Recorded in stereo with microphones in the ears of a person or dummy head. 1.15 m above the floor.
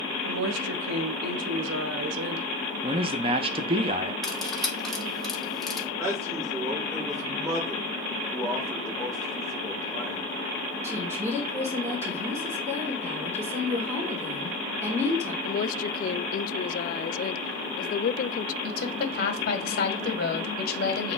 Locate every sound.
0.2 s a woman speaking: 75° right (ahead or behind), 0.9 m
2.8 s a man speaking: 30° right (ahead or behind), 0.7 m
4.2 s cutlery clinking: 5° left (ahead or behind), 2 m
6.0 s a man speaking: 20° right (ahead or behind), 4.5 m
10.8 s a woman speaking: 15° right (ahead or behind), 2.5 m
15.4 s a woman speaking: 50° left (ahead or behind), 0.5 m
18.6 s a woman speaking: 65° left (ahead or behind), 1.9 m